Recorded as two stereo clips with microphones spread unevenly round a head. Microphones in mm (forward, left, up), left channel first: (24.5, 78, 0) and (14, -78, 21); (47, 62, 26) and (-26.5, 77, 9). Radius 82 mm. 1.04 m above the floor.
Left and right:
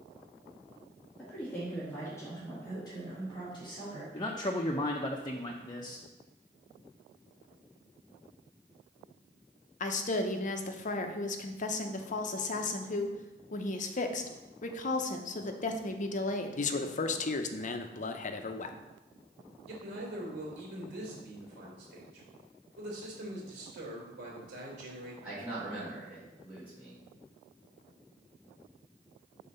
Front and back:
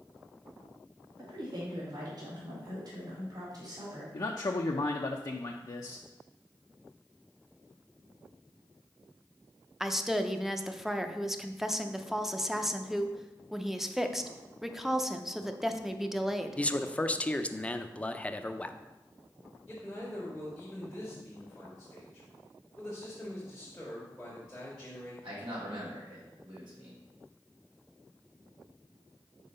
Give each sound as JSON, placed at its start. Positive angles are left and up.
{"t": 1.2, "sound": "a woman speaking", "azimuth_deg": 170, "distance_m": 1.8}
{"t": 4.1, "sound": "a man speaking", "azimuth_deg": 30, "distance_m": 0.6}
{"t": 9.8, "sound": "a woman speaking", "azimuth_deg": 90, "distance_m": 0.6}
{"t": 16.6, "sound": "a man speaking", "azimuth_deg": 65, "distance_m": 0.6}
{"t": 19.7, "sound": "a man speaking", "azimuth_deg": -95, "distance_m": 2.5}
{"t": 25.2, "sound": "a man speaking", "azimuth_deg": -175, "distance_m": 3.5}